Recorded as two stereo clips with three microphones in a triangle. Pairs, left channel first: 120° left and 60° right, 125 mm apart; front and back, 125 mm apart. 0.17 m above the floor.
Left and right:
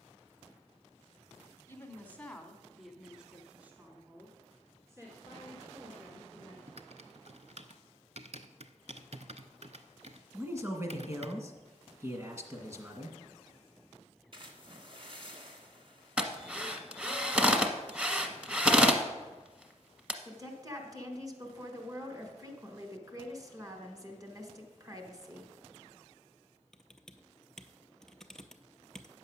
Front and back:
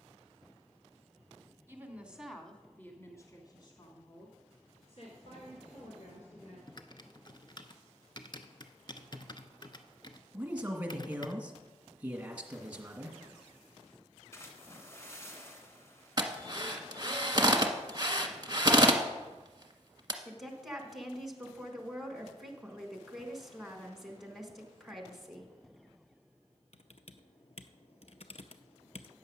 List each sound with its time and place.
1.7 s a woman speaking: 150° left, 1.1 m; by 6.6 s straight ahead, 2.5 m
6.7 s typing on a keyboard: 45° right, 0.5 m
10.3 s a man speaking: 110° right, 1.8 m
14.3 s a splash: 55° right, 1.4 m
16.2 s a drill: 140° right, 0.9 m
20.2 s a woman speaking: 90° right, 1.5 m
26.7 s typing on a keyboard: 35° left, 0.6 m